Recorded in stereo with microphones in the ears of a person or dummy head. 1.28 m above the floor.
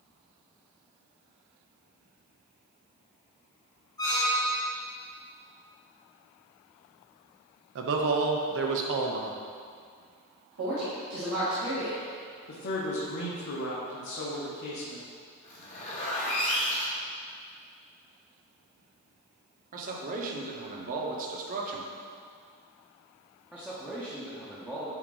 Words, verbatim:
Above all, there was Alma. Forty is a marked period. The third was green throughout, and so were the casement. Our separation did not involve its destruction. Our separation did not involve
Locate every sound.
4.0 s a squeak: 15° left (ahead or behind), 0.9 m
7.8 s a man speaking: 70° right (ahead or behind), 0.8 m
10.6 s a woman speaking: 80° right, 1.7 m
12.5 s a man speaking: 55° left (ahead or behind), 0.9 m
15.4 s a zipper: 45° left (ahead or behind), 1.6 m
19.7 s a man speaking: 45° right (ahead or behind), 1.1 m
23.5 s a man speaking: 10° right (ahead or behind), 0.8 m